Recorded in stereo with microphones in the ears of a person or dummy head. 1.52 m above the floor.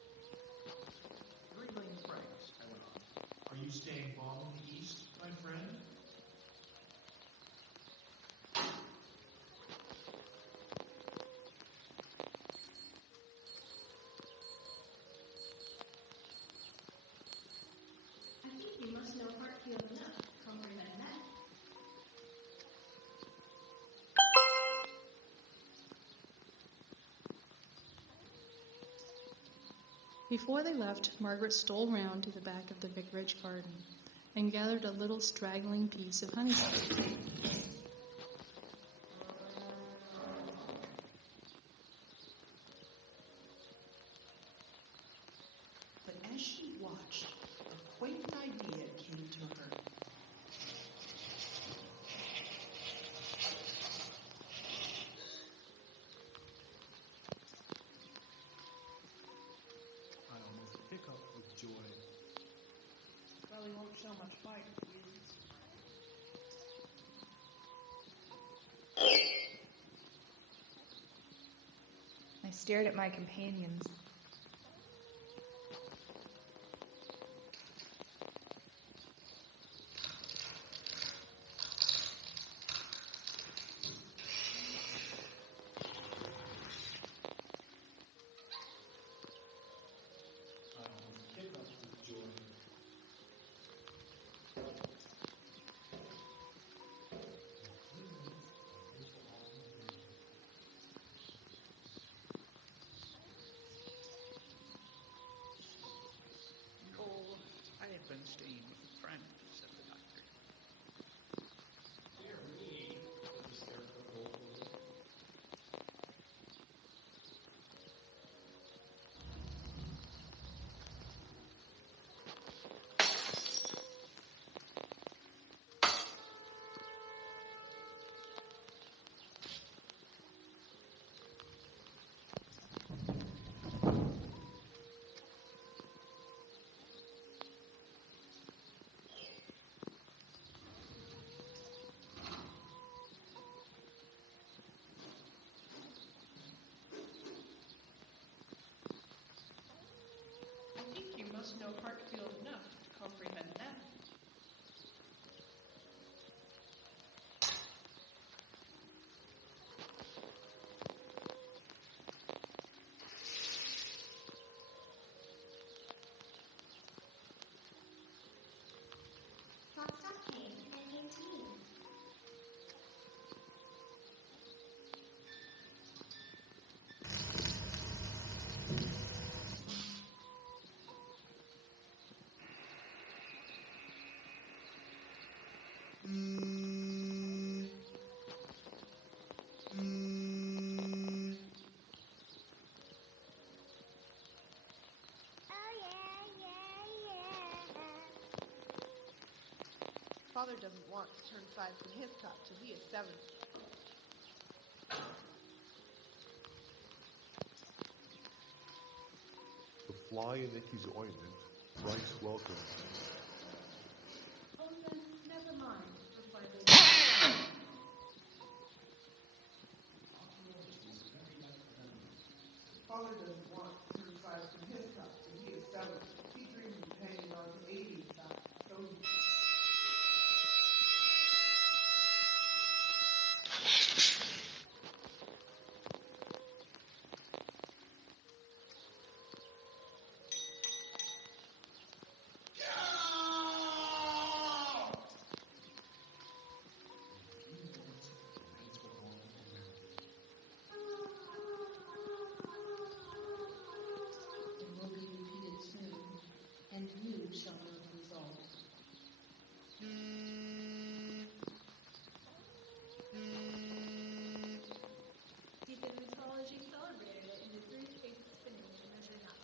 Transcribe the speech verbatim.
Three million francs, I went on. Are you staying long in the East, my friend? I think you must know Hartfield enough to comprehend that. Before they left, Margaret stole round to the back of the vicarage garden and gathered a little straggling piece of honeysuckle. But as she watched, a quaint idea came to her. Pick up with joy. Probably won't show much fight if he wins. I stared at my companions. I have been staying with a friend, said the doctor. Dear me, said the scarecrow dolefully. Must know Hartfield enough to comprehend that. What's happening? And you too. Father doesn't want to turn five from his cot till he is seven. The fly in Nicky's ointment, thrice welcome. Oh, then, never mind, replied Lady. Father doesn't want to turn five from his cot till he is seven. He dreams of hanging on to eighty in fact, so he... shall know the result. Deacon mythology celebrated it into three pigs spinning in a measure not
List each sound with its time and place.
1.5 s a man speaking: 70° left (ahead or behind), 1.3 m
3.5 s a man speaking: 60° right (ahead or behind), 4 m
8.5 s a pop: 50° right (ahead or behind), 6 m
12.5 s an alarm clock: 30° right (ahead or behind), 2 m
18.4 s a woman speaking: 75° left (ahead or behind), 2 m
24.2 s an alarm: 5° left (ahead or behind), 0.5 m
30.3 s a woman speaking: 20° right (ahead or behind), 0.6 m
36.2 s tape being pulled: 10° right (ahead or behind), 3.5 m
39.1 s a squeak: 75° right (ahead or behind), 1.5 m
46.1 s a woman speaking: 85° right, 2.5 m
50.0 s writing: 45° right (ahead or behind), 7 m
55.1 s a gasp: 30° left (ahead or behind), 2.5 m
60.3 s a man speaking: 55° left (ahead or behind), 0.8 m
63.5 s a woman speaking: 15° left (ahead or behind), 1.7 m
69.0 s a piano: 40° left (ahead or behind), 0.7 m
72.4 s a woman speaking: 45° right (ahead or behind), 0.5 m
77.5 s tearing paper: 55° right (ahead or behind), 8 m
84.1 s a blender: 60° right (ahead or behind), 4 m
85.8 s a whoosh: 60° left (ahead or behind), 2 m
88.4 s a giggle: 50° right (ahead or behind), 3.5 m
90.7 s a man speaking: 10° left (ahead or behind), 6 m
94.6 s tapping: 35° right (ahead or behind), 0.9 m
97.6 s a man speaking: 30° left (ahead or behind), 6.5 m
101.0 s whispering: 70° right (ahead or behind), 3.5 m
106.8 s a man speaking: 70° right (ahead or behind), 1.0 m
112.2 s a man speaking: 25° left (ahead or behind), 4 m
119.2 s a bird: 45° right (ahead or behind), 2.5 m
123.0 s breaking glass: centre (ahead or behind), 0.9 m
126.1 s a trumpet: 15° right (ahead or behind), 4 m
129.4 s tearing paper: 25° right (ahead or behind), 0.9 m
132.3 s breathing: 20° right (ahead or behind), 1.4 m
139.1 s a piano: 35° right (ahead or behind), 6 m
140.5 s a drawer: 55° right (ahead or behind), 7.5 m
144.9 s a whoosh: 75° left (ahead or behind), 4 m
150.8 s a woman speaking: centre (ahead or behind), 2.5 m
157.4 s breaking glass: 70° right (ahead or behind), 5.5 m
163.0 s a splash: 45° left (ahead or behind), 4.5 m
169.7 s a woman speaking: 75° left (ahead or behind), 3 m
175.1 s a microwave: 75° right (ahead or behind), 3.5 m
177.0 s a thud: 15° left (ahead or behind), 1.7 m
179.7 s a snare drum: 65° right (ahead or behind), 1.8 m
182.4 s a buzzer: 65° right (ahead or behind), 4 m
186.0 s a phone buzzing: 70° left (ahead or behind), 3.5 m
191.9 s tapping: 15° left (ahead or behind), 0.9 m
195.5 s singing: 10° right (ahead or behind), 0.5 m
200.3 s a woman speaking: 25° right (ahead or behind), 0.7 m
203.5 s knocking: 80° left, 3.5 m
204.9 s a door slam: 5° left (ahead or behind), 6.5 m
209.9 s a man speaking: 20° right (ahead or behind), 0.6 m
211.8 s crushing: 20° left (ahead or behind), 3.5 m
214.6 s a woman speaking: 70° right (ahead or behind), 2.5 m
216.7 s a drill: centre (ahead or behind), 0.6 m
220.1 s a man speaking: 60° right (ahead or behind), 7.5 m
222.9 s a woman speaking: 20° right (ahead or behind), 3 m
229.0 s a violin: 40° right (ahead or behind), 2.5 m
233.4 s a sneeze: 5° left (ahead or behind), 0.5 m
240.3 s a clink: 60° left (ahead or behind), 3 m
242.5 s a scream: 55° right (ahead or behind), 7.5 m
247.1 s a man speaking: 50° left (ahead or behind), 2 m
250.7 s an alarm: 35° right (ahead or behind), 6.5 m
254.6 s a woman speaking: 20° left (ahead or behind), 2 m
259.8 s a phone buzzing: 45° right (ahead or behind), 0.8 m
265.7 s a woman speaking: 85° right, 2.5 m